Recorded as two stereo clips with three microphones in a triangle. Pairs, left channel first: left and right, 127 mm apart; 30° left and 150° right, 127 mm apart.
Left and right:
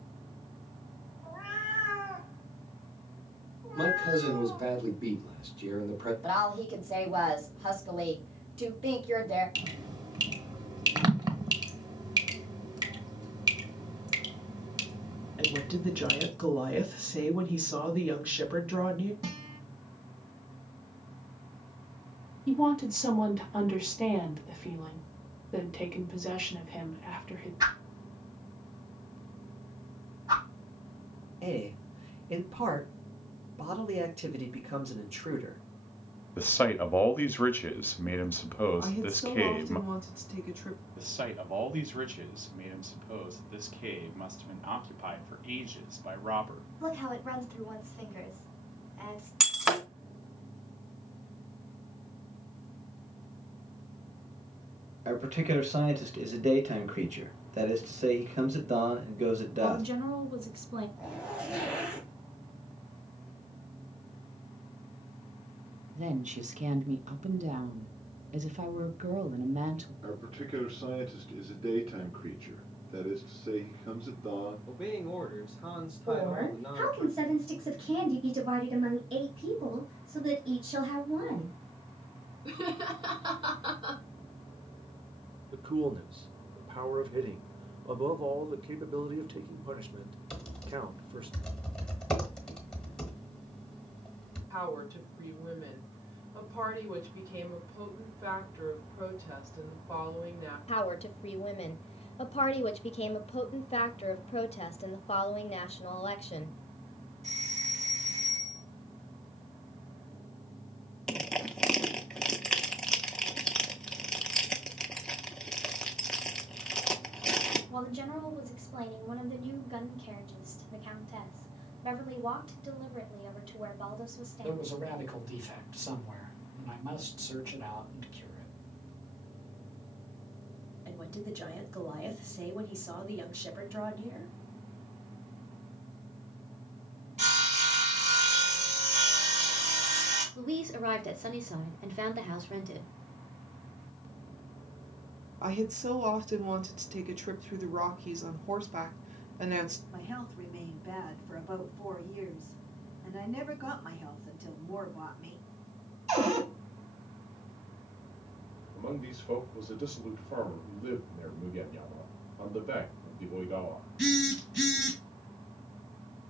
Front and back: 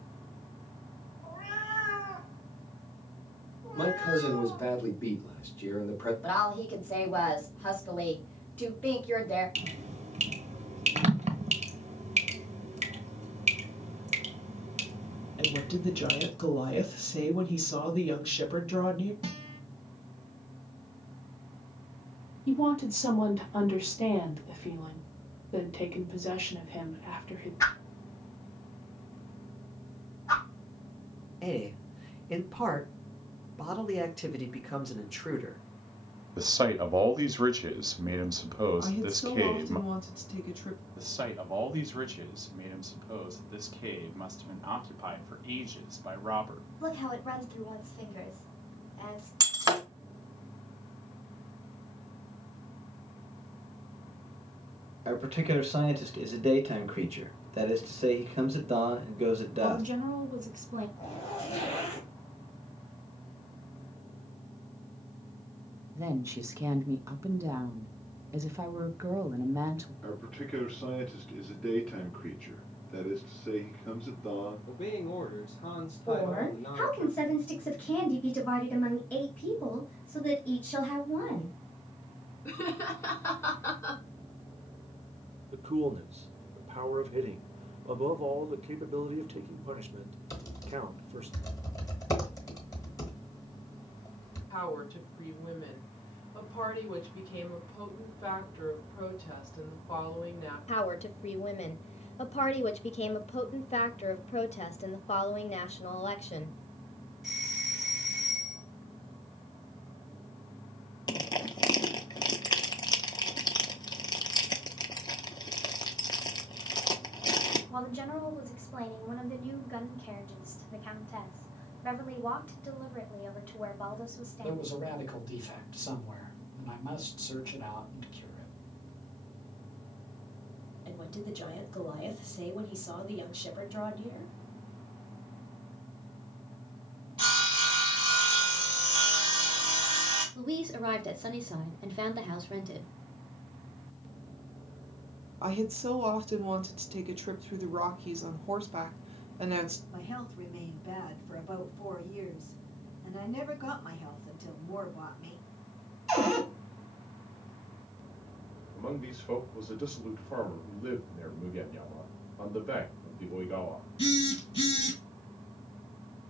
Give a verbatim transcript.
My cousin was badly beat last year in the prep. But all he could say was, huskily, to think you're there. And what did the giant Goliath say when he saw the young shepherd draw near? He wanted someone to understand the feeling that had taken possession of him after his... A. In part, bodily activity becomes an intruder. The sight of all these riches made him suppose that this so cave... I wanted to take a trip. The sight of all these riches made him suppose that this cave must have been occupied for ages by Robert. Look how it runs through one's fingers. And... Our particular scientist is a daytime creature. That is to say, he comes at dawn and goes at dusk. Well, the general was explaining... Then she scanned me up and down, as if I were a girl in a mantle. Our particular scientist is a daytime creature. That is to say, he comes at dawn. Obeying orders, Hans tied all the non- How can seven sticks of candy be divided among eight people so that each shall have one? The coolness, the power of hitting, above all, the capability of taking punishment, count first. Power to free women, a party which became a potent factor of protest in the following na- Power to free women, a party which became a potent factor of protest in the following national election. While the general was explaining one of the new gun carriages to the Countess, Beverly walked deliberately over to where Baldus was standing. There was a radical defect somewhere, and I must search it out and cure it. And what did the giant Goliath say when he saw the young shepherd draw near? Louise arrived at Sunnyside and found the house rented. I had so often wanted to take a trip through the Rockies on horseback, announced. My health remained bad for about four years, and I never got my health until Moore bought me. Among these folk was a dissolute farmer who lived near Mugenyawa, on the bank of the Oigawa.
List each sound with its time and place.
1.2 s a cat meowing: 10° right, 2 m; by 4.7 s 25° right, 3.5 m
3.8 s a man speaking: 40° right, 2.5 m
6.2 s a woman speaking: 45° right, 2.5 m
9.6 s dripping: 145° right, 0.8 m
15.4 s a woman speaking: 10° right, 2 m
19.2 s a guitar: 130° right, 1.7 m
22.5 s a woman speaking: 5° right, 2.5 m
27.6 s a whoosh: 35° right, 1.6 m
31.4 s a man speaking: 60° right, 1.3 m
36.4 s a man speaking: 160° left, 0.6 m
38.8 s a woman speaking: 15° right, 4 m
41.0 s a man speaking: 90° right, 1.2 m
46.8 s a woman speaking: 15° right, 3.5 m
49.4 s breaking glass: 170° right, 1.2 m
55.0 s a man speaking: 115° right, 1.5 m
59.6 s a woman speaking: 135° right, 1.4 m
61.0 s a zipper: 5° right, 1.8 m
66.0 s a woman speaking: 80° right, 0.8 m
70.0 s a man speaking: 50° right, 2.5 m
74.7 s a man speaking: 5° right, 0.9 m
76.1 s a woman speaking: 45° right, 2.5 m
82.5 s laughter: 40° right, 2 m
85.5 s a man speaking: 130° right, 0.8 m
90.3 s typing on a keyboard: 10° left, 1.3 m
94.5 s a woman speaking: 25° right, 3 m
100.7 s a woman speaking: 55° left, 0.6 m
107.2 s a doorbell: 60° right, 2.5 m
111.1 s crushing: 10° left, 0.5 m
117.7 s a woman speaking: 45° right, 2 m
124.4 s a man speaking: 30° right, 3 m
130.8 s a woman speaking: 25° right, 3.5 m
137.2 s sawing: 105° right, 1.8 m
140.3 s a woman speaking: 95° right, 1.3 m
145.4 s a woman speaking: 110° right, 0.8 m
149.9 s a woman speaking: 15° right, 2.5 m
156.1 s a cupboard door: 60° right, 2.5 m
158.8 s a man speaking: 50° right, 2.5 m
164.0 s a phone buzzing: 5° right, 2.5 m